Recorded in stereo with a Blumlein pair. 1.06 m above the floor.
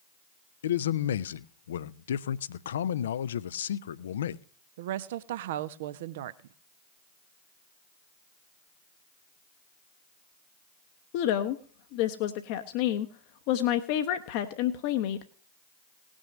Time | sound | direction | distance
0.6 | a man speaking | 65° left | 0.5 m
4.8 | a woman speaking | 55° right | 0.6 m
11.1 | a woman speaking | 45° left | 0.9 m